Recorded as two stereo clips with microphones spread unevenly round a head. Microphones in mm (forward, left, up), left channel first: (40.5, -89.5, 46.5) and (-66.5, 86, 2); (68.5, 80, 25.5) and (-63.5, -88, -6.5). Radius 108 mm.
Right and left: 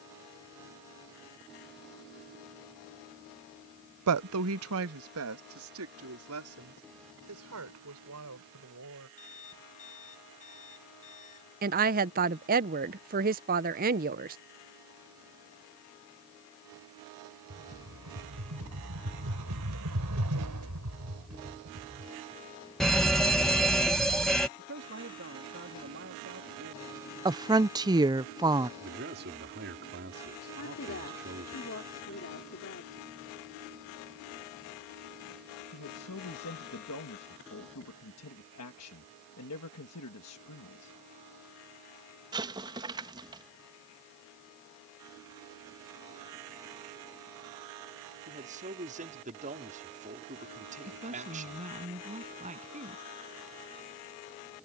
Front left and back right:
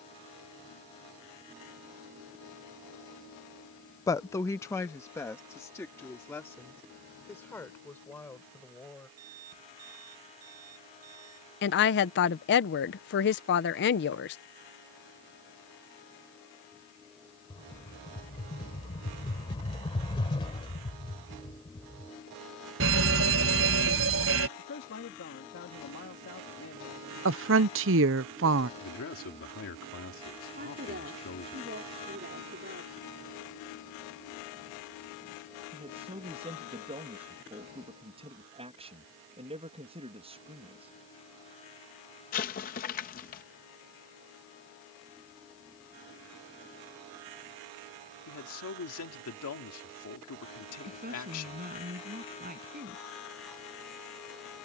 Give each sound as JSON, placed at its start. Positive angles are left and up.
{"t": 4.1, "sound": "a woman speaking", "azimuth_deg": 125}
{"t": 9.2, "sound": "an alarm clock", "azimuth_deg": -115}
{"t": 11.6, "sound": "a woman speaking", "azimuth_deg": 70}
{"t": 17.5, "sound": "a rattle", "azimuth_deg": 120}
{"t": 22.8, "sound": "a fire alarm", "azimuth_deg": -150}
{"t": 24.6, "sound": "a man speaking", "azimuth_deg": 85}
{"t": 27.2, "sound": "a woman speaking", "azimuth_deg": -165}
{"t": 28.8, "sound": "a man speaking", "azimuth_deg": 80}
{"t": 30.6, "sound": "a woman speaking", "azimuth_deg": -80}
{"t": 35.7, "sound": "a man speaking", "azimuth_deg": -65}
{"t": 42.3, "sound": "an explosion", "azimuth_deg": 45}
{"t": 48.3, "sound": "a man speaking", "azimuth_deg": 65}
{"t": 50.9, "sound": "a woman speaking", "azimuth_deg": 180}